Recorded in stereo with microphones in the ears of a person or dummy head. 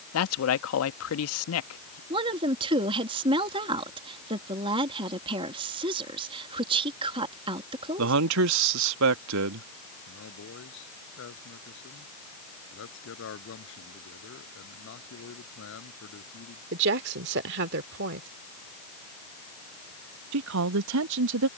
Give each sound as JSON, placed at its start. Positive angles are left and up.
{"t": 0.1, "sound": "a man speaking", "side_deg": 90}
{"t": 2.1, "sound": "a woman speaking", "side_deg": -25}
{"t": 8.0, "sound": "a man speaking", "side_deg": -75}
{"t": 10.1, "sound": "a man speaking", "side_deg": 75}
{"t": 16.7, "sound": "a woman speaking", "side_deg": -60}
{"t": 20.3, "sound": "a woman speaking", "side_deg": -75}